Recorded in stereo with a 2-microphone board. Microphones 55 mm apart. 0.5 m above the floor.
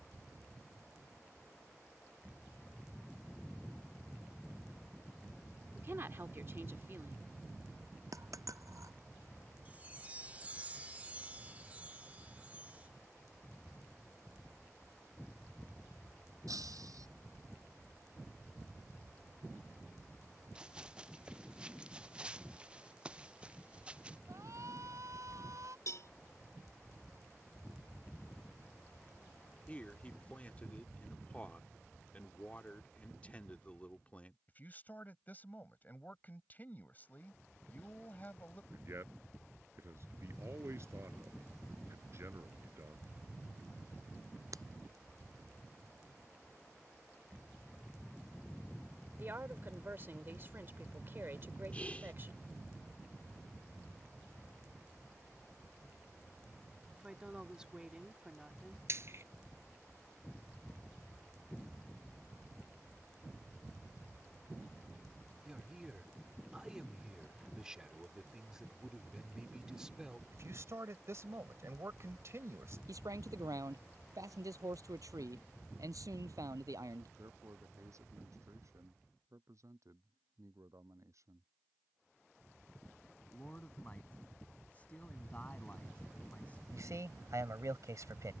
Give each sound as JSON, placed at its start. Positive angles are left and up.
{"t": 5.8, "sound": "a woman speaking", "side_deg": -45}
{"t": 8.1, "sound": "a dropped coin", "side_deg": -75}
{"t": 9.7, "sound": "a chime", "side_deg": -25}
{"t": 16.5, "sound": "breaking glass", "side_deg": -85}
{"t": 20.6, "sound": "running footsteps", "side_deg": -15}
{"t": 24.3, "sound": "a shout", "side_deg": -65}
{"t": 25.9, "sound": "a cowbell", "side_deg": 65}
{"t": 29.7, "sound": "a man speaking", "side_deg": 25}
{"t": 34.5, "sound": "a man speaking", "side_deg": 35}
{"t": 38.7, "sound": "a man speaking", "side_deg": -50}
{"t": 44.5, "sound": "breaking glass", "side_deg": -85}
{"t": 49.2, "sound": "a woman speaking", "side_deg": -40}
{"t": 51.7, "sound": "whispering", "side_deg": 25}
{"t": 57.0, "sound": "a woman speaking", "side_deg": -10}
{"t": 58.9, "sound": "frying", "side_deg": -55}
{"t": 65.5, "sound": "a man speaking", "side_deg": -10}
{"t": 70.3, "sound": "a man speaking", "side_deg": -55}
{"t": 72.9, "sound": "a man speaking", "side_deg": -85}
{"t": 77.2, "sound": "a man speaking", "side_deg": -65}
{"t": 83.3, "sound": "a man speaking", "side_deg": 25}
{"t": 86.7, "sound": "a man speaking", "side_deg": -65}